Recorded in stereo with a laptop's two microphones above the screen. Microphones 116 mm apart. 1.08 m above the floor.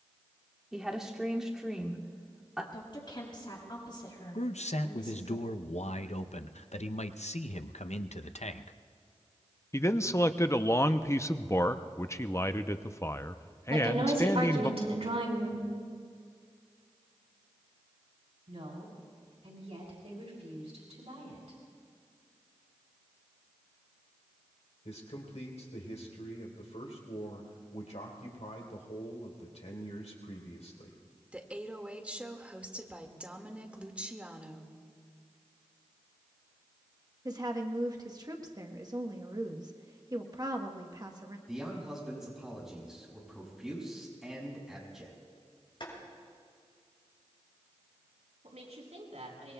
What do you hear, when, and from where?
0.7 s a woman speaking: 5° right (ahead or behind), 2.5 m
2.7 s a woman speaking: 40° left (ahead or behind), 7.5 m
4.3 s a man speaking: 75° left (ahead or behind), 0.6 m
9.7 s a man speaking: 25° left (ahead or behind), 0.5 m
13.7 s a woman speaking: 60° right (ahead or behind), 4.5 m
18.5 s a woman speaking: 70° right (ahead or behind), 3.5 m
24.9 s a man speaking: 75° left (ahead or behind), 3.5 m
31.3 s a woman speaking: 10° right (ahead or behind), 1.8 m
37.2 s a woman speaking: 35° right (ahead or behind), 1.1 m
41.5 s a man speaking: 5° right (ahead or behind), 6.5 m
45.8 s boiling: 45° left (ahead or behind), 6.5 m
48.4 s a woman speaking: 85° right, 5.5 m